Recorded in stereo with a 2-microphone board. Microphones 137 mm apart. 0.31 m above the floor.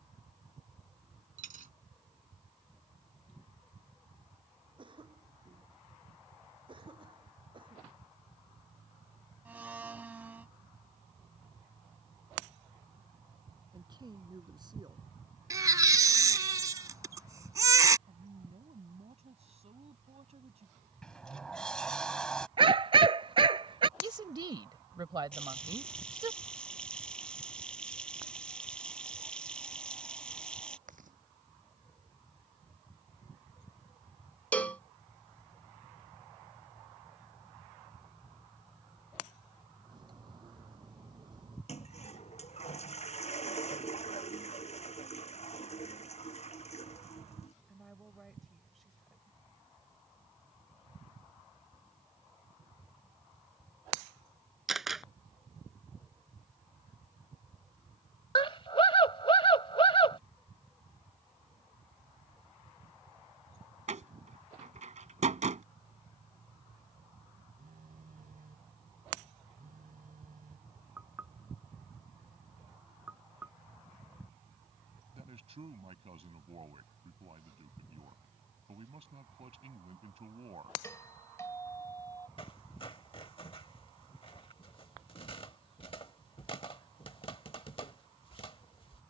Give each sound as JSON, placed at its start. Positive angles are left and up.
{"t": 1.4, "sound": "a dropped coin", "side_deg": -75}
{"t": 4.8, "sound": "a cough", "side_deg": -40}
{"t": 9.4, "sound": "a blender", "side_deg": -15}
{"t": 13.7, "sound": "a woman speaking", "side_deg": -30}
{"t": 15.5, "sound": "a baby crying", "side_deg": -25}
{"t": 18.1, "sound": "a woman speaking", "side_deg": -55}
{"t": 21.0, "sound": "a sliding door", "side_deg": 5}
{"t": 22.6, "sound": "a dog barking", "side_deg": -40}
{"t": 24.0, "sound": "a woman speaking", "side_deg": -30}
{"t": 25.3, "sound": "a running tap", "side_deg": 5}
{"t": 30.9, "sound": "chewing", "side_deg": -75}
{"t": 34.5, "sound": "a cowbell", "side_deg": 10}
{"t": 39.8, "sound": "cutlery clinking", "side_deg": -35}
{"t": 41.7, "sound": "a toilet flushing", "side_deg": 50}
{"t": 47.7, "sound": "a woman speaking", "side_deg": 0}
{"t": 54.7, "sound": "a camera shutter", "side_deg": 0}
{"t": 58.4, "sound": "a scream", "side_deg": 40}
{"t": 63.9, "sound": "a door slam", "side_deg": -60}
{"t": 67.6, "sound": "a phone buzzing", "side_deg": -80}
{"t": 71.0, "sound": "knocking", "side_deg": -15}
{"t": 75.1, "sound": "a man speaking", "side_deg": -50}
{"t": 80.8, "sound": "a doorbell", "side_deg": 20}
{"t": 82.4, "sound": "a squeak", "side_deg": 40}